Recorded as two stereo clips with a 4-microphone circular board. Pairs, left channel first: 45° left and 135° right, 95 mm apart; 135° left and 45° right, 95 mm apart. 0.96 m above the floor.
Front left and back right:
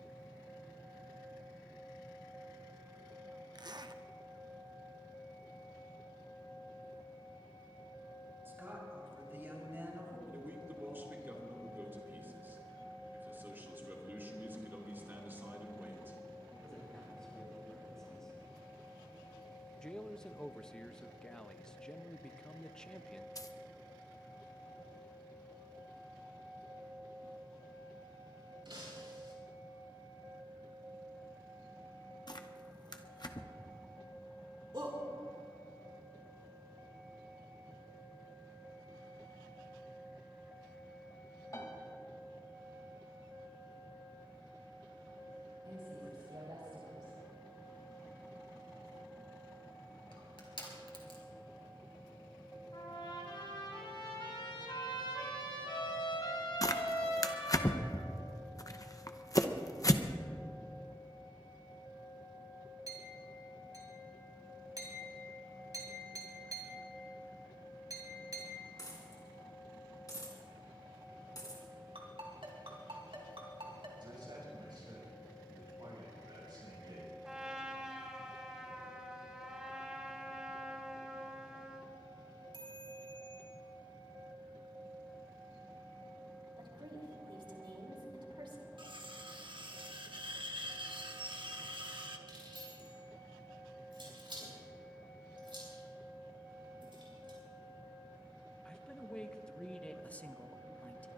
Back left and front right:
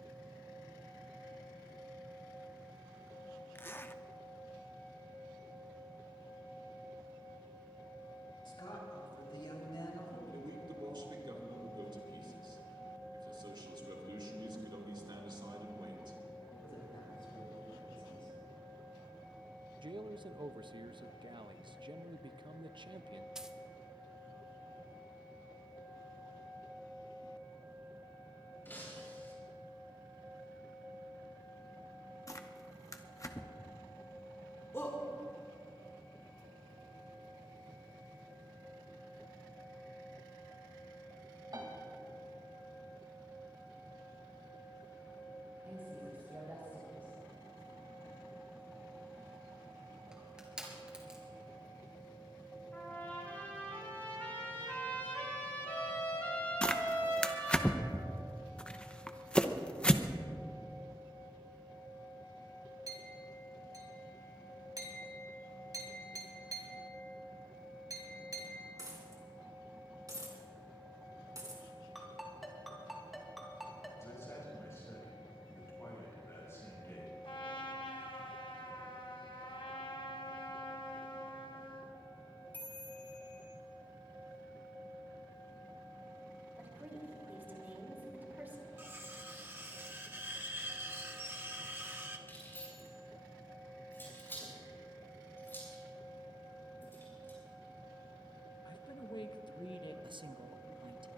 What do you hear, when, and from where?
3.5 s a zipper: 160° right, 0.6 m
8.4 s a woman speaking: 160° left, 4 m
10.3 s a man speaking: 70° right, 3.5 m
16.5 s a man speaking: 130° left, 7.5 m
19.8 s a man speaking: 35° right, 0.6 m
23.4 s a dropped coin: 35° left, 0.7 m
28.6 s breaking glass: 160° right, 5.5 m
32.3 s tearing paper: 85° left, 0.8 m
34.7 s a shout: 165° right, 2 m
41.5 s a piano: 5° right, 2.5 m
45.6 s a woman speaking: 110° right, 4 m
50.1 s crushing: 35° left, 3 m
52.7 s a trumpet: 65° left, 6 m
56.6 s tearing paper: 65° left, 0.8 m
62.9 s a clink: 90° right, 3.5 m
68.8 s a dropped coin: straight ahead, 3.5 m
72.0 s a ringtone: 135° right, 3 m
74.0 s a man speaking: 165° right, 6 m
77.2 s a trumpet: 145° left, 2 m
82.5 s a chime: 155° right, 3.5 m
86.6 s a woman speaking: 110° right, 3 m
88.8 s cutlery clinking: 110° right, 1.2 m
92.3 s keys jangling: 160° right, 7 m
98.7 s a man speaking: 125° left, 1.0 m
100.0 s a man speaking: 25° right, 0.8 m